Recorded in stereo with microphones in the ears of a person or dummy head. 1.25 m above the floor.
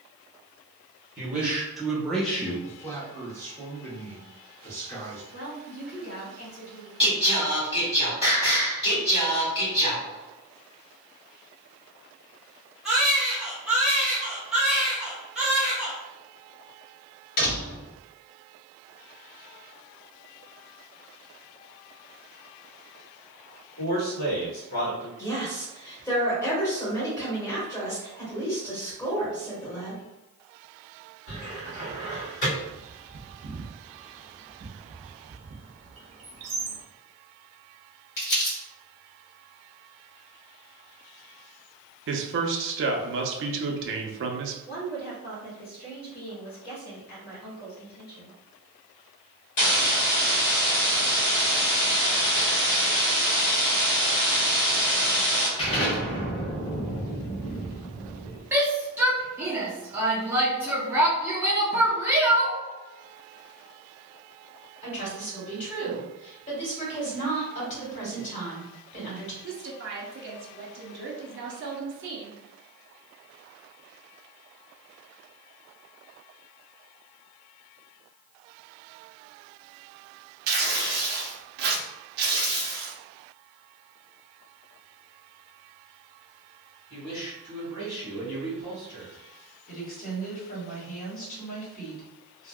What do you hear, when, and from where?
1.2 s a man speaking: 5° right (ahead or behind), 1.3 m; by 2.5 s 5° left (ahead or behind), 0.6 m
2.6 s a man speaking: 15° left (ahead or behind), 1.0 m
5.3 s a woman speaking: 70° left (ahead or behind), 1.7 m
7.0 s singing: 30° left (ahead or behind), 1.5 m
12.8 s a baby crying: centre (ahead or behind), 0.5 m
17.4 s a door slam: 55° left (ahead or behind), 1.3 m
23.8 s a man speaking: 85° left, 1.7 m
25.2 s a woman speaking: 15° left (ahead or behind), 1.4 m
31.3 s a cupboard door: 75° left (ahead or behind), 1.9 m
32.6 s a bird: 35° right (ahead or behind), 0.7 m
38.2 s crumpling: 60° left (ahead or behind), 1.6 m
42.1 s a man speaking: 65° right (ahead or behind), 0.7 m
44.7 s a woman speaking: 45° left (ahead or behind), 1.3 m
49.6 s a hiss: 45° left (ahead or behind), 1.6 m
55.6 s an explosion: 30° left (ahead or behind), 1.2 m
58.5 s a shout: 10° right (ahead or behind), 0.7 m
64.8 s a woman speaking: 35° left (ahead or behind), 1.6 m
69.4 s a woman speaking: 55° right (ahead or behind), 0.9 m
80.5 s tearing paper: 55° right (ahead or behind), 0.8 m
86.9 s a man speaking: 70° left (ahead or behind), 1.8 m
89.7 s a woman speaking: 45° left (ahead or behind), 1.5 m